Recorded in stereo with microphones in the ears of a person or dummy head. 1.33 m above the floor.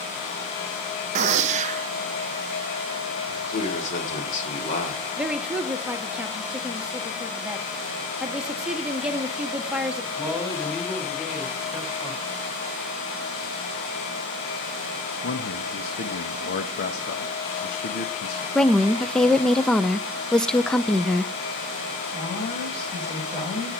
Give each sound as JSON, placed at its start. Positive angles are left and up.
{"t": 1.1, "sound": "a gunshot", "side_deg": -40, "distance_m": 0.6}
{"t": 3.3, "sound": "a man speaking", "side_deg": 40, "distance_m": 3.0}
{"t": 5.2, "sound": "a woman speaking", "side_deg": -5, "distance_m": 1.6}
{"t": 10.2, "sound": "a man speaking", "side_deg": 5, "distance_m": 5.5}
{"t": 15.2, "sound": "a man speaking", "side_deg": 55, "distance_m": 1.3}
{"t": 18.6, "sound": "a woman speaking", "side_deg": 5, "distance_m": 0.5}
{"t": 22.1, "sound": "a woman speaking", "side_deg": 30, "distance_m": 5.5}